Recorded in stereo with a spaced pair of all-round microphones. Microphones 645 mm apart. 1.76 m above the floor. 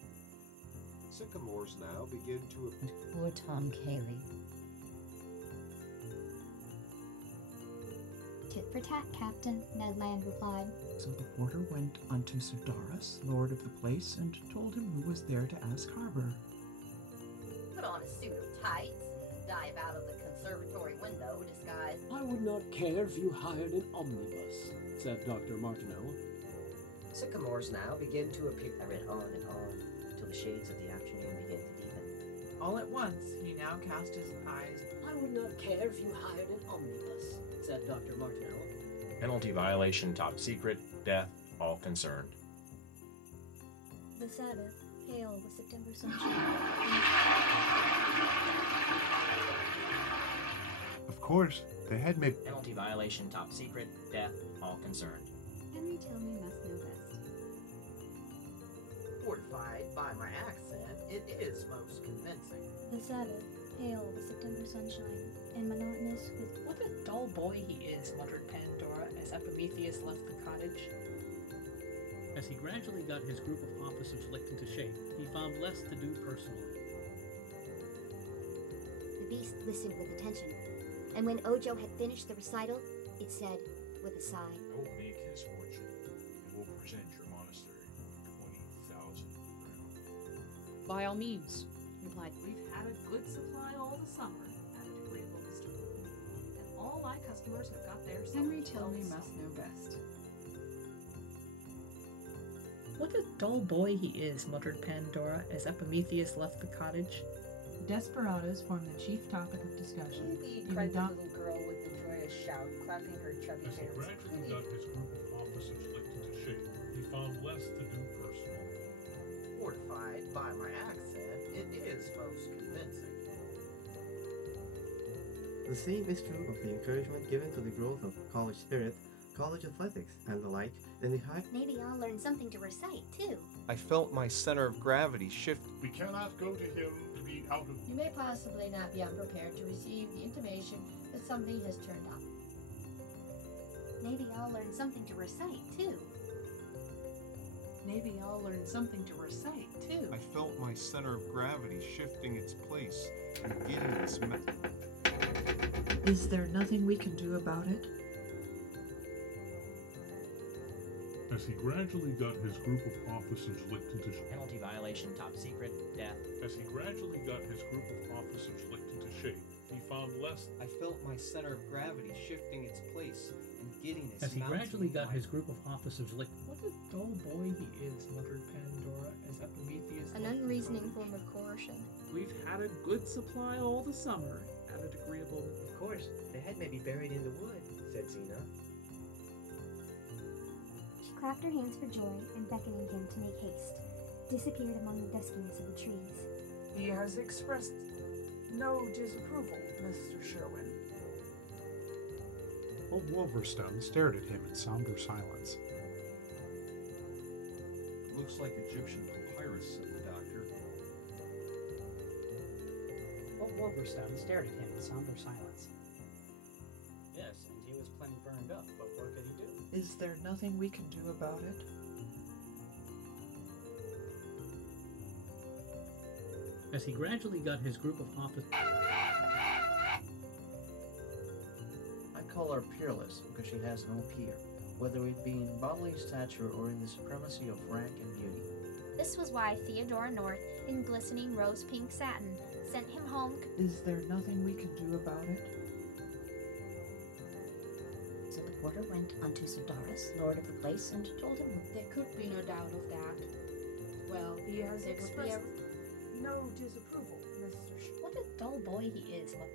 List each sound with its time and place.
1.1 s a man speaking: 10° left (ahead or behind), 1.3 m
2.8 s a woman speaking: 40° right (ahead or behind), 0.7 m
8.5 s a woman speaking: 35° left (ahead or behind), 0.6 m
11.0 s a woman speaking: 25° right (ahead or behind), 0.6 m
17.8 s a woman speaking: 75° left (ahead or behind), 2.5 m
22.1 s a man speaking: 10° left (ahead or behind), 0.5 m
27.1 s a man speaking: 75° left (ahead or behind), 1.9 m
28.8 s a man speaking: 60° left (ahead or behind), 1.4 m
32.6 s a woman speaking: 75° left (ahead or behind), 1.5 m
35.0 s a man speaking: 75° left (ahead or behind), 2.5 m
39.2 s a man speaking: 80° left, 1.1 m
44.1 s a woman speaking: 65° left (ahead or behind), 1.1 m
46.0 s a toilet flushing: 25° right (ahead or behind), 0.9 m
51.1 s a man speaking: 35° left (ahead or behind), 0.5 m
52.5 s a man speaking: 55° left (ahead or behind), 1.5 m
55.7 s a woman speaking: 35° right (ahead or behind), 1.0 m
59.2 s a woman speaking: 80° left, 1.4 m
62.9 s a woman speaking: 45° right (ahead or behind), 0.7 m
66.7 s a woman speaking: 50° left (ahead or behind), 1.6 m
72.3 s a man speaking: 20° left (ahead or behind), 0.5 m
79.2 s a woman speaking: 65° right (ahead or behind), 0.6 m
84.7 s a man speaking: 90° left, 2.5 m
90.8 s a woman speaking: centre (ahead or behind), 0.6 m
92.4 s a woman speaking: 65° left (ahead or behind), 2.5 m
98.3 s a woman speaking: 60° left (ahead or behind), 1.9 m
103.0 s a woman speaking: 20° right (ahead or behind), 0.6 m
107.8 s a woman speaking: 35° right (ahead or behind), 1.0 m
110.1 s a woman speaking: 70° left (ahead or behind), 3 m
113.6 s a man speaking: 70° left (ahead or behind), 2.5 m
119.6 s a woman speaking: 85° left, 2 m
125.7 s a man speaking: 20° right (ahead or behind), 1.0 m
131.5 s a woman speaking: 55° left (ahead or behind), 0.9 m
133.7 s a man speaking: 85° right, 0.5 m
135.8 s a man speaking: 75° left (ahead or behind), 2.0 m
137.9 s a woman speaking: 55° left (ahead or behind), 2 m
144.0 s a woman speaking: 50° left (ahead or behind), 1.7 m
147.8 s a woman speaking: 65° left (ahead or behind), 1.8 m
150.1 s a man speaking: 35° right (ahead or behind), 0.5 m
153.3 s a squeak: 50° left (ahead or behind), 2 m
156.0 s a woman speaking: 20° right (ahead or behind), 1.2 m
161.3 s a man speaking: 25° left (ahead or behind), 0.6 m
164.3 s a man speaking: centre (ahead or behind), 0.9 m
166.4 s a man speaking: 85° left, 1.1 m
170.6 s a man speaking: 10° left (ahead or behind), 1.2 m
174.2 s a man speaking: 20° right (ahead or behind), 0.7 m
176.5 s a woman speaking: 15° right (ahead or behind), 1.6 m
180.1 s a woman speaking: 55° right (ahead or behind), 0.7 m
182.1 s a woman speaking: 20° right (ahead or behind), 0.6 m
185.6 s a man speaking: 15° left (ahead or behind), 1.3 m
191.0 s a woman speaking: 35° left (ahead or behind), 0.5 m
196.7 s a woman speaking: 75° left (ahead or behind), 2.5 m
202.9 s a man speaking: 30° right (ahead or behind), 0.6 m
208.0 s a man speaking: 65° left (ahead or behind), 2.5 m
213.4 s a man speaking: 75° left (ahead or behind), 2.5 m
217.1 s a man speaking: 65° left (ahead or behind), 1.7 m
219.7 s a woman speaking: 55° right (ahead or behind), 0.6 m
226.7 s a man speaking: 20° right (ahead or behind), 0.5 m
228.5 s a scream: 65° left (ahead or behind), 3 m
232.1 s a man speaking: 70° left (ahead or behind), 1.6 m
239.0 s a woman speaking: 40° right (ahead or behind), 0.6 m
243.6 s a woman speaking: 55° left (ahead or behind), 0.9 m
248.3 s a woman speaking: 65° left (ahead or behind), 1.3 m
251.7 s a woman speaking: 65° left (ahead or behind), 1.9 m
254.5 s a woman speaking: 50° left (ahead or behind), 1.0 m
258.0 s a woman speaking: 65° left (ahead or behind), 2 m